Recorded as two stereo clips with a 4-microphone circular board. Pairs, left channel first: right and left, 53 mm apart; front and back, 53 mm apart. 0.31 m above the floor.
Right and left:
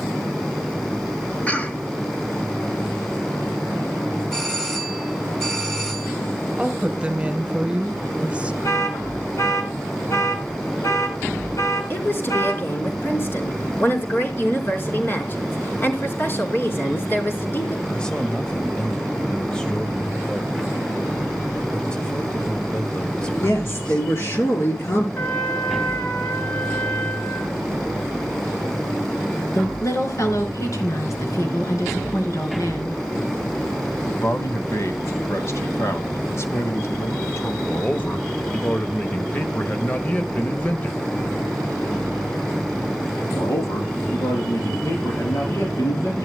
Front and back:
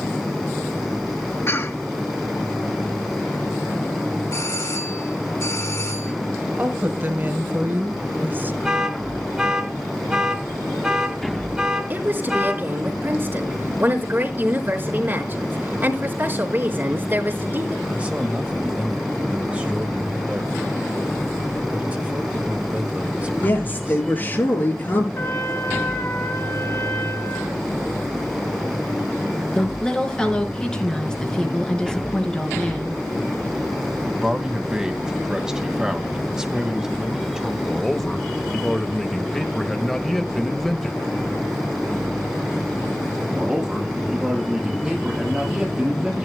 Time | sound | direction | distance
1.5 | a cough | 30° right | 2.5 m
4.3 | a doorbell | 5° right | 4 m
6.6 | a woman speaking | 150° left | 2.0 m
8.6 | an alarm | 105° right | 3.5 m
11.9 | a woman speaking | 135° right | 4.5 m
17.9 | a man speaking | 150° right | 1.0 m
23.4 | a woman speaking | 50° right | 6.5 m
25.1 | a trumpet | 40° right | 2.5 m
29.6 | a woman speaking | 75° right | 4 m
34.1 | a man speaking | 105° right | 2 m
37.6 | a man speaking | 80° right | 1.1 m
43.3 | a man speaking | 105° right | 8.5 m